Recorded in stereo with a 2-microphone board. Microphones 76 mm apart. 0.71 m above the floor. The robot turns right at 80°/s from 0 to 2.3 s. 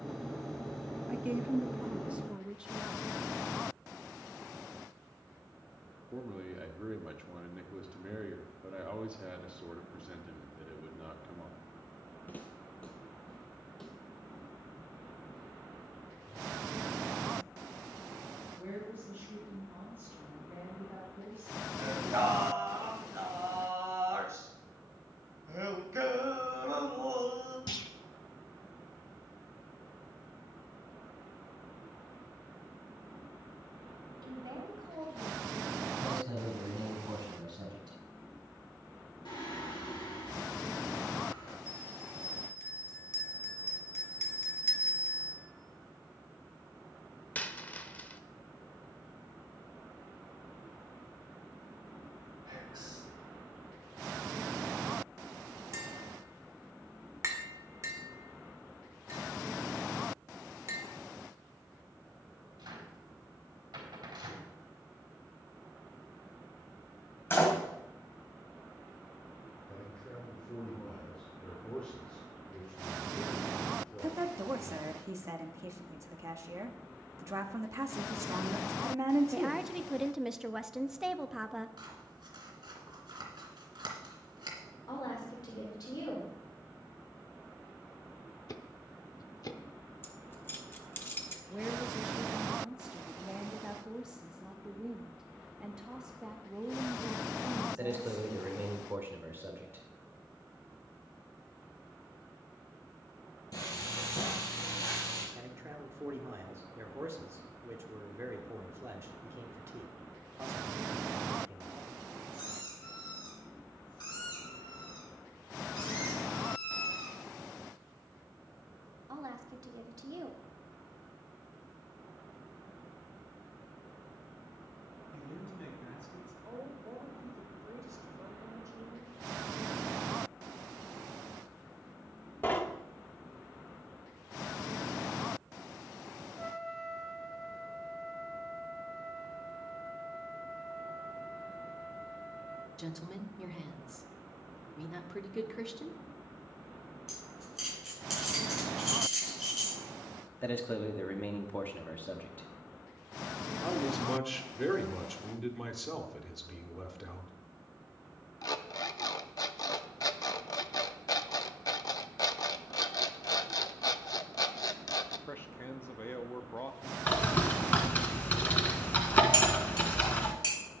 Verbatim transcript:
I gave him the promise for which he asked. Formerly, I very much wanted Nicholas to marry her, but I always had a sort of presentiment that it would not come off. Where was the shrieking monster and man without face? Here comes Lars! He'll get 'em all! A very cold winter. Please cover the remaining portion of our subject. Having traveled forty miles, their horses, which were very poorly fed... Cut that door, sir, he said impatiently to the cashier. The draft from the passage is strong enough to cut a man in two. They are to be put into Mister Weston's stable, Papa. I'll ask him to give it to you. Where was the shrieking monster that ran without horses like the wind, and tossed back rolling black plumes? That is clearly the remaining portion of our subject. Having traveled forty miles, their horses, which were very poor in flesh, became fatigued, causing them to begin walking wobble. I'll ask him to give it to you. You learned to make baskets? Oh, aren't you the greatest fun entertainer? Gentlemen, your hands. Are we not pretty good Christian? That is clearly the remaining portion of our subject. I was much, very much wounded myself at his being left out. Fresh cans of ale were brought.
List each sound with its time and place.
1.1 s a woman speaking: 20° right (ahead or behind), 0.6 m; by 3.1 s 10° right (ahead or behind), 0.6 m
6.1 s a man speaking: 15° right (ahead or behind), 0.9 m
12.3 s footsteps: 25° left (ahead or behind), 1.1 m; by 18.4 s 10° right (ahead or behind), 4 m
18.5 s a woman speaking: 25° right (ahead or behind), 4 m
21.8 s singing: 40° right (ahead or behind), 1.8 m
27.7 s a clunk: 75° left (ahead or behind), 1.2 m
34.2 s a woman speaking: 75° right (ahead or behind), 3.5 m
36.0 s a man speaking: 80° right, 5.5 m
39.2 s singing: 85° left, 4.5 m
41.7 s a bell: 35° left (ahead or behind), 1.3 m
47.4 s a dropped coin: 20° left (ahead or behind), 0.6 m
52.5 s whispering: 70° right (ahead or behind), 4 m
55.7 s tapping: 40° right (ahead or behind), 1.9 m
62.6 s a cupboard door: 75° right (ahead or behind), 4 m
67.3 s a door slam: 30° left (ahead or behind), 2.5 m
69.7 s a man speaking: 15° left (ahead or behind), 2.5 m
74.0 s a woman speaking: 40° right (ahead or behind), 1.2 m
79.3 s a woman speaking: 5° right (ahead or behind), 0.6 m
81.8 s scissors: 80° right, 2.5 m
84.9 s a woman speaking: 65° left (ahead or behind), 2.5 m
88.5 s ticking: 55° left (ahead or behind), 0.7 m
90.0 s keys jangling: 30° left (ahead or behind), 1.1 m
91.5 s a woman speaking: 10° right (ahead or behind), 0.7 m
97.8 s a man speaking: 30° right (ahead or behind), 2.5 m
103.5 s frying: 55° left (ahead or behind), 3 m
105.3 s a man speaking: 35° right (ahead or behind), 1.7 m
112.3 s a squeak: 65° left (ahead or behind), 5 m
119.1 s a woman speaking: 50° right (ahead or behind), 1.4 m
125.1 s a man speaking: 20° left (ahead or behind), 6.5 m
126.5 s a woman speaking: 50° right (ahead or behind), 2.5 m
132.4 s knocking: 25° left (ahead or behind), 0.7 m
136.4 s a trumpet: 5° left (ahead or behind), 1.9 m
142.8 s a woman speaking: 5° left (ahead or behind), 1.2 m
147.1 s keys jangling: 5° right (ahead or behind), 7 m
150.4 s a man speaking: 25° left (ahead or behind), 1.2 m
153.6 s a man speaking: centre (ahead or behind), 1.8 m
158.4 s an alarm clock: 55° left (ahead or behind), 0.5 m
165.3 s a man speaking: 30° left (ahead or behind), 0.7 m
167.1 s a bird: 25° left (ahead or behind), 1.4 m
169.3 s cutlery clinking: 75° left (ahead or behind), 2.0 m